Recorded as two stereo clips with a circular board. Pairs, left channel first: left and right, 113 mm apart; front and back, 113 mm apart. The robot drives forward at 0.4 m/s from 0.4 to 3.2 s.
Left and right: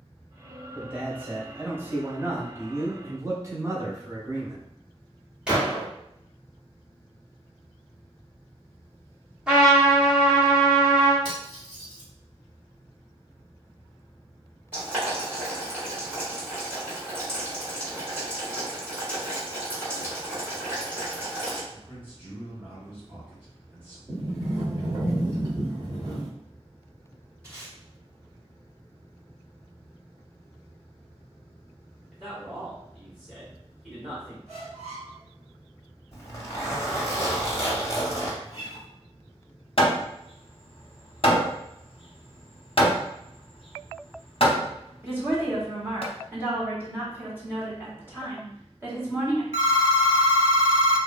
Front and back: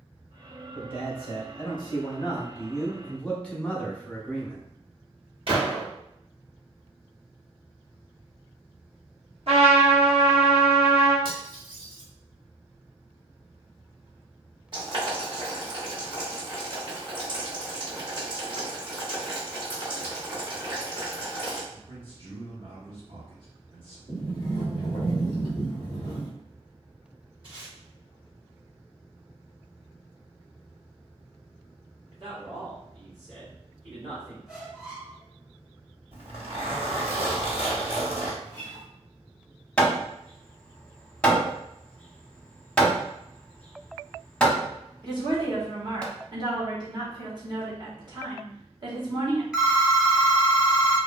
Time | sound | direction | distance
0.8 | a man speaking | 15° right | 1.3 m
5.5 | a gunshot | 170° right | 1.2 m
9.5 | a trumpet | 170° right | 1.0 m
11.2 | cutlery clinking | 135° left | 1.2 m
14.7 | boiling | 155° right | 1.7 m
21.7 | a man speaking | 160° right | 1.0 m
24.1 | a sliding door | straight behind | 1.8 m
27.4 | tape being pulled | 165° left | 1.7 m
32.1 | a man speaking | straight behind | 1.9 m
34.5 | a squeak | 95° right | 0.8 m
36.1 | a zipper | 150° left | 1.4 m
38.4 | a guitar | 140° left | 1.6 m
39.8 | hammering | 80° left | 0.6 m
45.0 | a woman speaking | 155° right | 1.2 m
49.5 | a phone ringing | 95° right | 0.8 m